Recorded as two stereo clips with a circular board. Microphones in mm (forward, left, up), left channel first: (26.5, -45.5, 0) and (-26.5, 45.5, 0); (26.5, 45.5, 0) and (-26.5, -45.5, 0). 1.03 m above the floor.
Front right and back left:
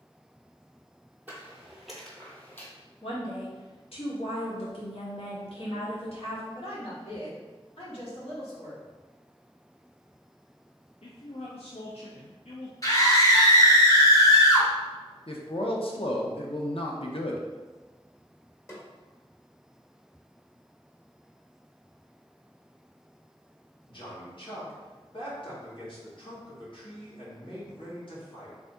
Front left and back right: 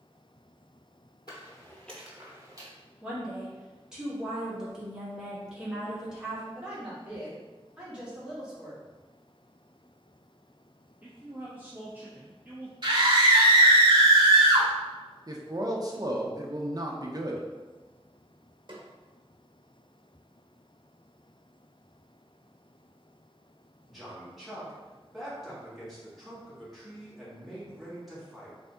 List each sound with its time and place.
1.3 s footsteps: 55° left, 1.3 m; by 2.7 s 115° right, 1.3 m
3.0 s a woman speaking: 40° right, 1.3 m
6.5 s a woman speaking: 40° right, 1.6 m
11.0 s a man speaking: 50° right, 0.5 m
12.8 s a scream: 105° right, 0.6 m
15.3 s a man speaking: 75° right, 0.6 m
18.7 s a snare drum: 115° right, 1.0 m
23.9 s a man speaking: 30° right, 1.4 m